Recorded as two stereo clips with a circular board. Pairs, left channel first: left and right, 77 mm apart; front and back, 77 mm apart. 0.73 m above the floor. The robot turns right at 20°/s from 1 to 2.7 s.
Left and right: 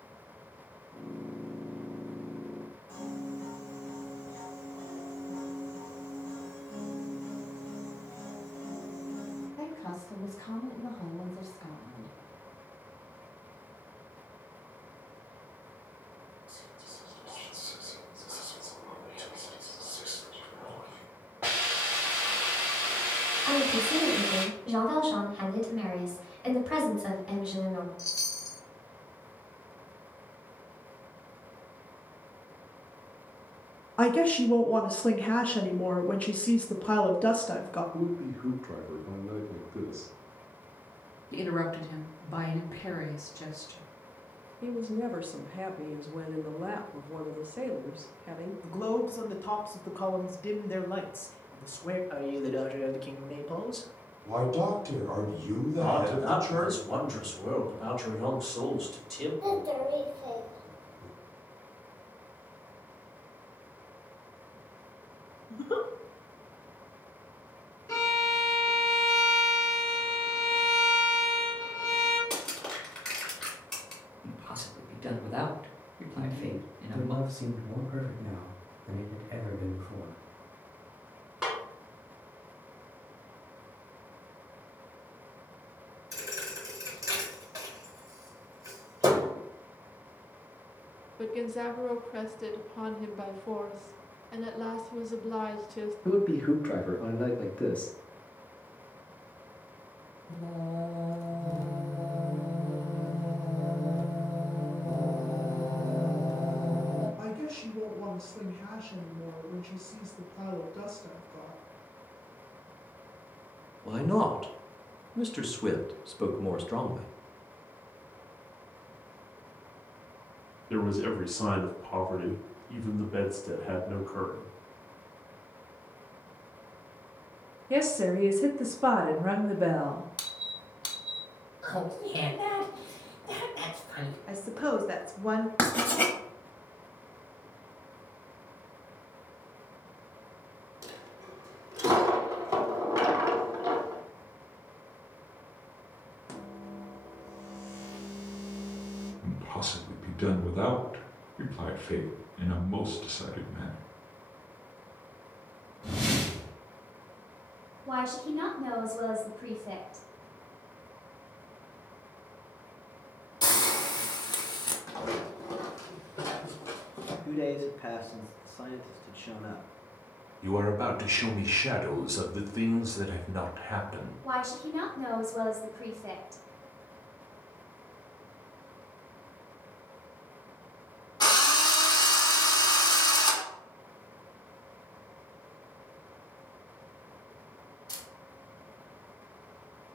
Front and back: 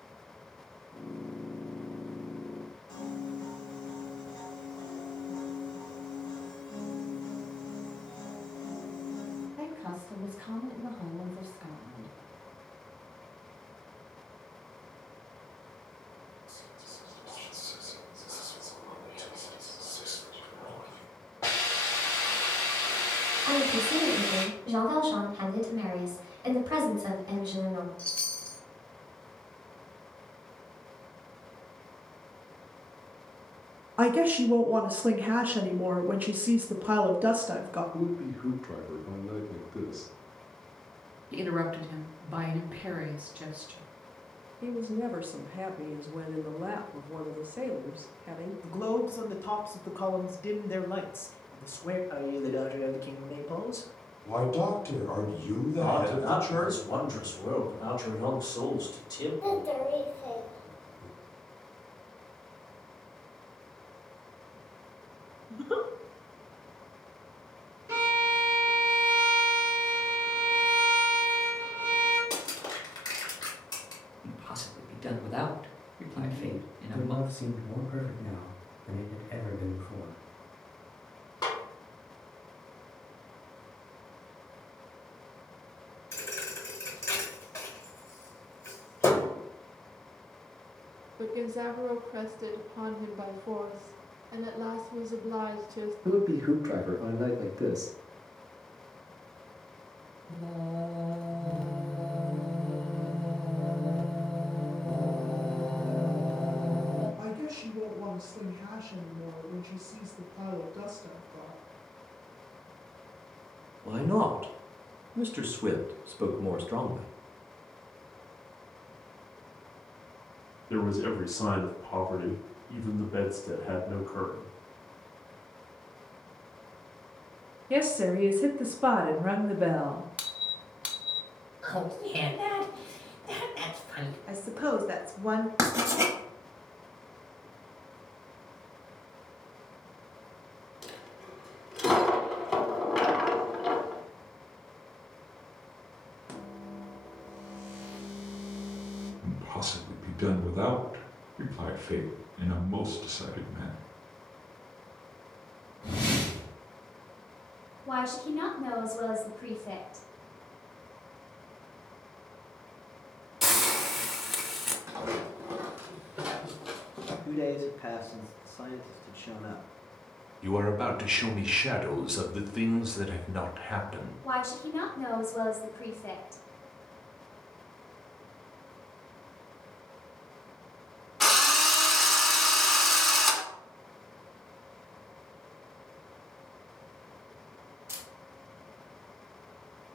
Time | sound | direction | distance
2.9 | a piano | 20° left | 1.2 m
9.6 | a woman speaking | 120° left | 1.2 m
16.5 | whispering | 20° right | 2 m
21.4 | a hiss | 30° right | 1.4 m
23.4 | a woman speaking | 165° right | 1.6 m
28.0 | a chime | 65° left | 0.6 m
34.0 | a woman speaking | 140° left | 0.6 m
37.9 | a man speaking | 90° right | 0.8 m
41.3 | a woman speaking | 115° left | 0.7 m
44.6 | a woman speaking | 140° right | 0.6 m
48.6 | a man speaking | 45° left | 0.6 m
52.1 | a man speaking | 10° left | 0.6 m
54.2 | a man speaking | 50° right | 1.3 m
55.8 | a man speaking | straight ahead | 1.9 m
59.4 | a child speaking | 60° right | 1.0 m
65.5 | a giggle | 100° left | 0.6 m
67.9 | a violin | 135° left | 1.0 m
72.3 | crushing | 5° left | 2 m
74.2 | a man speaking | 95° right | 0.9 m
76.2 | a man speaking | 55° right | 1.2 m
81.4 | a snare drum | 10° right | 1.6 m
86.1 | a thud | 50° right | 1.1 m
91.2 | a woman speaking | straight behind | 0.6 m
96.0 | a man speaking | 160° left | 0.9 m
100.3 | singing | 75° left | 0.8 m
107.2 | a woman speaking | 175° left | 1.4 m
113.8 | a man speaking | straight behind | 0.6 m
120.7 | a man speaking | 5° left | 0.9 m
127.7 | a woman speaking | 125° right | 0.5 m
130.2 | a squeak | 110° left | 0.6 m
131.6 | laughter | 80° left | 0.9 m
134.3 | a woman speaking | 145° right | 0.6 m
135.6 | writing | 150° left | 0.7 m
140.8 | a dropped coin | 90° right | 0.8 m
146.3 | a microwave | 125° left | 1.1 m
149.2 | a man speaking | 155° left | 1.4 m
155.8 | a whoosh | 5° left | 2 m
157.9 | a woman speaking | 50° right | 0.8 m
163.4 | a hiss | 90° left | 0.5 m
164.9 | footsteps | 135° left | 1.6 m
167.2 | a man speaking | 45° left | 0.7 m
170.4 | a man speaking | 105° right | 0.8 m
174.2 | a woman speaking | 50° right | 1.0 m
181.2 | a drill | 90° left | 0.7 m
187.9 | a camera shutter | 125° left | 0.8 m